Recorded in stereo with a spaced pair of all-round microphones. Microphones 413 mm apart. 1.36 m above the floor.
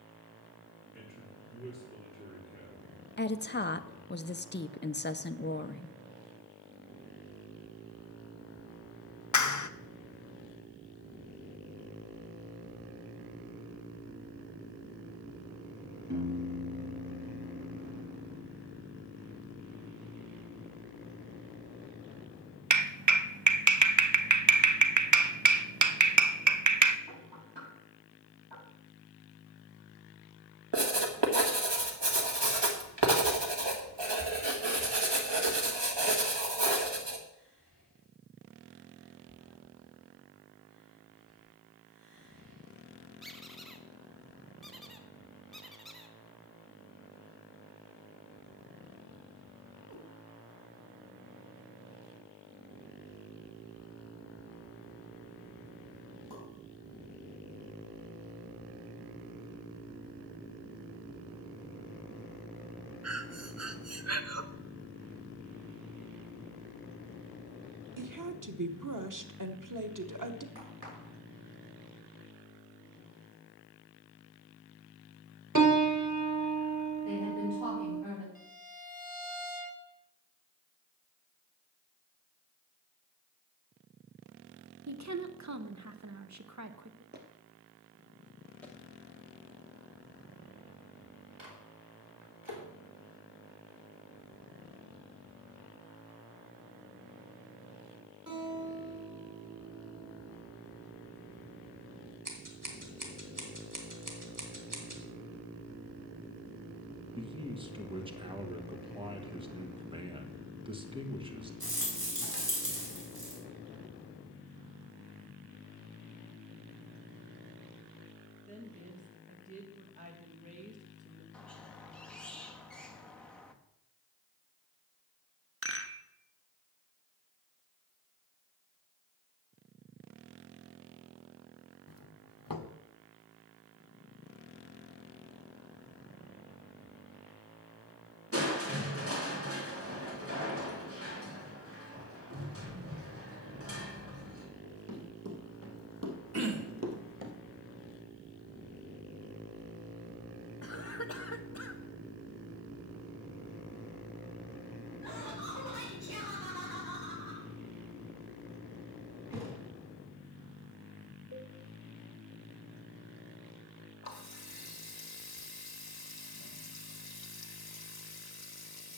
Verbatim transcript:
entered U S Military Academy. At its heart was this deep, incessant roaring. To be brushed and plated. I d They had been talking earnestly. He cannot come in half an hour, she cried quickly. The ease to which Alaric applied his new command distinguishes Then gives I did what I'd been raised to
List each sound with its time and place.
0.9 s a man speaking: 25° right (ahead or behind), 6 m; by 4.0 s 20° right (ahead or behind), 3.5 m
3.2 s a woman speaking: 25° left (ahead or behind), 0.6 m
9.3 s a clap: 45° left (ahead or behind), 0.6 m
16.1 s a piano: 40° right (ahead or behind), 2.5 m
22.7 s a clap: 45° right (ahead or behind), 0.6 m
27.1 s knocking: 75° right (ahead or behind), 8 m
30.7 s writing: 85° right, 1.6 m
37.3 s whispering: 35° right (ahead or behind), 6 m
43.2 s a squeak: centre (ahead or behind), 1.1 m
49.9 s a cat meowing: 45° right (ahead or behind), 1.9 m
56.3 s a pop: 60° right (ahead or behind), 5.5 m
63.0 s breathing: 40° right (ahead or behind), 0.6 m
68.0 s a woman speaking: 50° right (ahead or behind), 1.1 m
70.5 s a crack: 60° right (ahead or behind), 7 m
75.5 s a piano: 45° right (ahead or behind), 0.9 m
77.0 s a woman speaking: 85° right, 4.5 m
78.3 s a violin: 60° right (ahead or behind), 1.3 m
84.9 s a woman speaking: 40° right (ahead or behind), 0.8 m
87.1 s footsteps: 25° right (ahead or behind), 1.4 m; by 88.8 s 5° left (ahead or behind), 1.7 m
91.4 s a microwave: 85° right, 3 m
98.3 s a guitar: 10° right (ahead or behind), 5 m
102.2 s scissors: 50° right (ahead or behind), 2 m
107.2 s a man speaking: 10° right (ahead or behind), 1.5 m
111.6 s a rattle: 60° right (ahead or behind), 3.5 m
118.5 s a woman speaking: 15° right (ahead or behind), 2 m
121.3 s a squeak: centre (ahead or behind), 1.1 m
125.6 s a rattle: 35° right (ahead or behind), 0.8 m
131.9 s a doorbell: 50° left (ahead or behind), 0.9 m
138.3 s crushing: 35° right (ahead or behind), 3.5 m
144.6 s running footsteps: 50° right (ahead or behind), 3.5 m; by 147.3 s 25° right (ahead or behind), 1.7 m
146.3 s throat clearing: 65° right (ahead or behind), 1.5 m
150.6 s a cough: 35° left (ahead or behind), 1.1 m
155.0 s laughter: 60° right (ahead or behind), 4.5 m
159.3 s a thud: 75° right (ahead or behind), 3.5 m
161.3 s a cowbell: 55° right (ahead or behind), 1.5 m
164.0 s a running tap: 60° left (ahead or behind), 1.3 m